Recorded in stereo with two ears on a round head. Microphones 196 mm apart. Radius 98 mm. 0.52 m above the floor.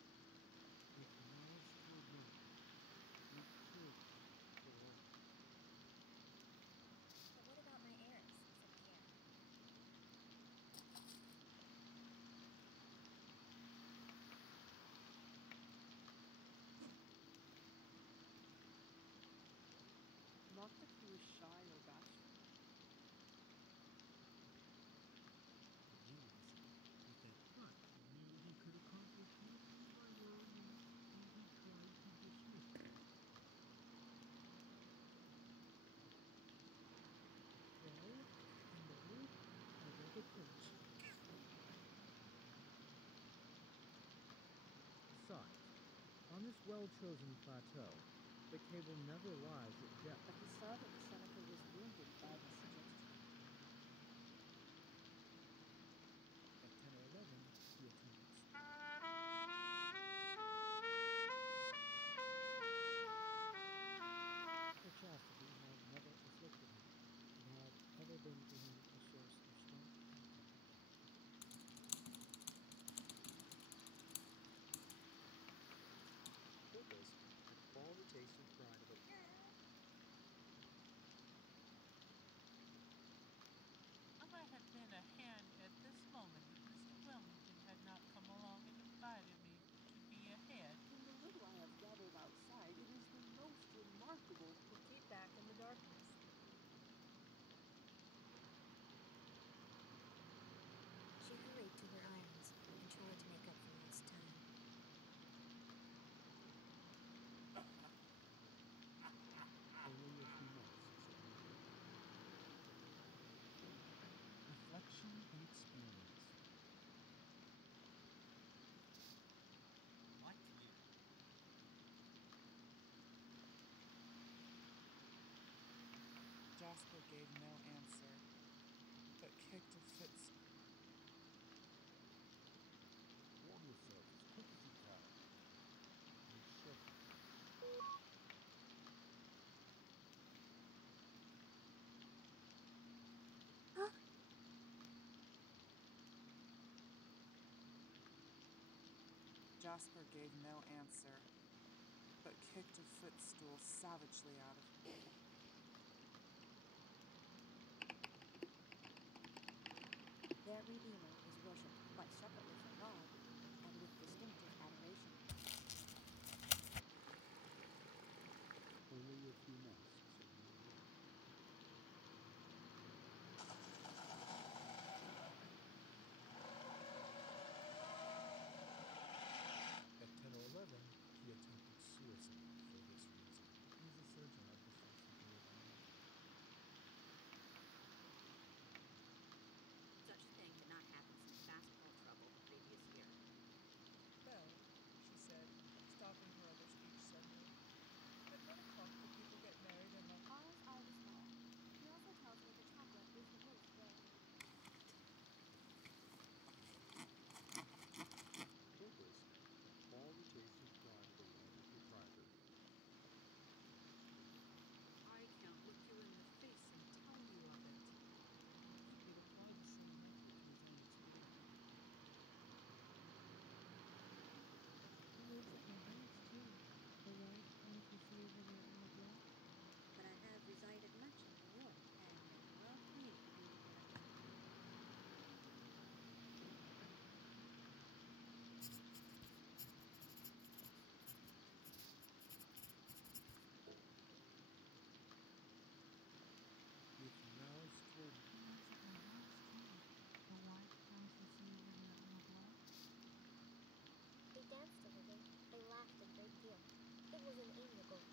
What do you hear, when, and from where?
0.9 s a man speaking: 65° left (ahead or behind)
7.4 s a woman speaking: 40° left (ahead or behind)
10.7 s a splash: 40° left (ahead or behind)
16.8 s a whoosh: 75° right (ahead or behind)
20.5 s a woman speaking: 10° right (ahead or behind)
25.9 s a man speaking: 30° right (ahead or behind)
27.5 s a man speaking: 65° right (ahead or behind)
32.8 s a dropped coin: 55° right (ahead or behind)
37.8 s a woman speaking: 25° right (ahead or behind)
41.0 s a cough: 65° right (ahead or behind)
45.1 s a man speaking: centre (ahead or behind)
50.3 s a woman speaking: 10° right (ahead or behind)
56.6 s a man speaking: 35° right (ahead or behind)
58.5 s a trumpet: 10° left (ahead or behind)
64.8 s a man speaking: 20° right (ahead or behind)
71.4 s typing on a keyboard: 85° left
76.7 s a man speaking: 40° left (ahead or behind)
79.1 s a child speaking: 45° left (ahead or behind)
84.2 s a woman speaking: centre (ahead or behind)
90.9 s a woman speaking: 20° right (ahead or behind)
94.7 s a woman speaking: 15° left (ahead or behind)
101.2 s a woman speaking: 45° left (ahead or behind)
107.5 s laughter: 25° right (ahead or behind)
109.8 s a man speaking: 25° left (ahead or behind)
114.5 s a man speaking: 25° left (ahead or behind)
120.1 s a man speaking: 75° right (ahead or behind)
126.6 s a woman speaking: centre (ahead or behind)
133.4 s a man speaking: 30° right (ahead or behind)
137.6 s an alarm: 60° right (ahead or behind)
143.8 s a gasp: 10° right (ahead or behind)
149.6 s a woman speaking: 10° left (ahead or behind)
154.8 s typing on a keyboard: 5° left (ahead or behind)
160.4 s a woman speaking: 15° left (ahead or behind)
165.3 s sawing: 30° left (ahead or behind)
166.9 s boiling: 40° right (ahead or behind)
168.9 s a man speaking: 25° right (ahead or behind)
173.4 s sawing: 25° left (ahead or behind)
180.0 s a man speaking: 35° left (ahead or behind)
183.8 s a man speaking: 15° right (ahead or behind)
190.1 s a woman speaking: 50° right (ahead or behind)
194.2 s a woman speaking: 35° left (ahead or behind)
200.3 s a woman speaking: 15° right (ahead or behind)
204.4 s a zipper: centre (ahead or behind)
208.8 s a man speaking: 30° left (ahead or behind)
215.1 s a woman speaking: 50° left (ahead or behind)
219.1 s a man speaking: 80° left
225.2 s a woman speaking: 35° left (ahead or behind)
230.0 s a woman speaking: 45° right (ahead or behind)
233.9 s a drawer: 15° right (ahead or behind)
238.6 s writing: 15° left (ahead or behind)
243.7 s a piano: 45° right (ahead or behind)
247.0 s a man speaking: 10° left (ahead or behind)
248.3 s a woman speaking: 75° right (ahead or behind)
254.3 s a woman speaking: 20° right (ahead or behind)